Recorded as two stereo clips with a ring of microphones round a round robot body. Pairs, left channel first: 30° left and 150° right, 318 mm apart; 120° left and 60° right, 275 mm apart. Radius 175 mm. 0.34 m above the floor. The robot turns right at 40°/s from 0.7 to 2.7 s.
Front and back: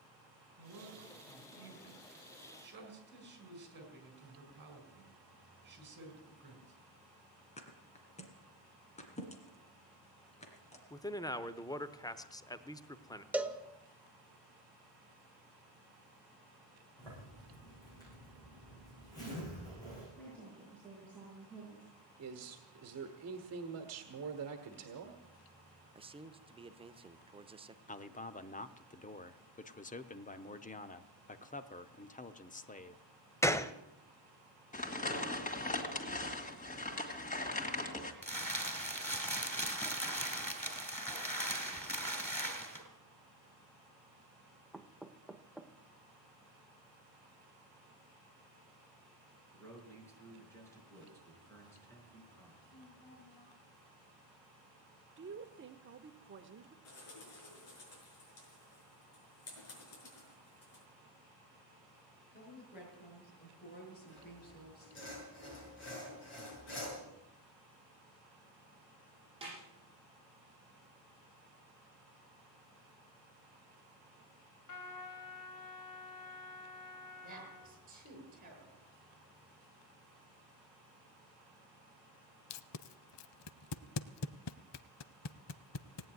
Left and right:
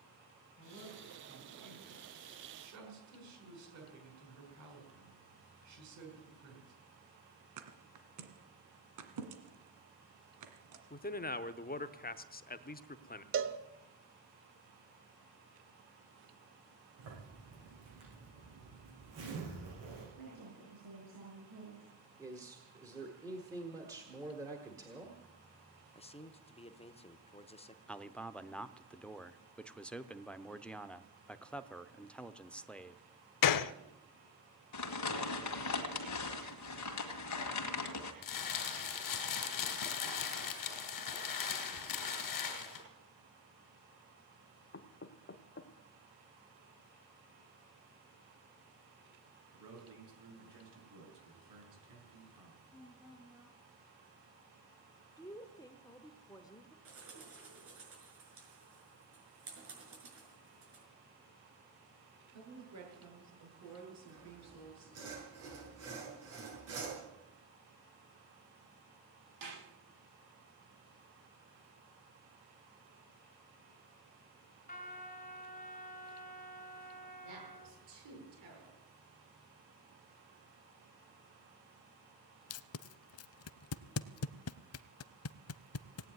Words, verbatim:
Just as she was stepping into her palanquin, she said to the prince, "Within an hour, the water casks at least replenish." Is, is there anything much more that I could tell? I seemed to be advancing towards a second. Ali Baba knocked at the door, which was opened by Morgiana, a clever, intelligent slave. Cover the breadcrumbs and floor with some cream sauce. That was too terrible.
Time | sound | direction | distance
0.6 | a woman speaking | 170° right | 5 m
7.6 | a thud | 40° right | 1.9 m
10.9 | a man speaking | 100° left | 0.9 m
13.3 | a cowbell | 65° right | 1.1 m
17.0 | a zipper | 50° right | 10 m
20.2 | a woman speaking | 55° right | 5 m
22.2 | a man speaking | 135° right | 1.6 m
25.9 | a man speaking | 155° left | 0.8 m
27.9 | a man speaking | 40° left | 0.8 m
33.4 | a gunshot | 110° left | 0.6 m
34.7 | crumpling | 95° left | 2 m
38.2 | crumpling | 115° left | 2.5 m
44.7 | knocking | 120° left | 0.8 m
49.5 | a man speaking | 55° right | 6 m
52.7 | a woman speaking | 20° left | 7 m
55.2 | a woman speaking | 170° right | 0.9 m
56.9 | a bird | 20° right | 5.5 m
62.3 | a woman speaking | 35° right | 7 m
64.1 | sawing | 25° right | 7.5 m
69.4 | a snare drum | 75° right | 8 m
74.7 | a trumpet | 55° left | 3 m
77.2 | a woman speaking | 85° right | 7.5 m
82.5 | tape being pulled | 75° left | 0.5 m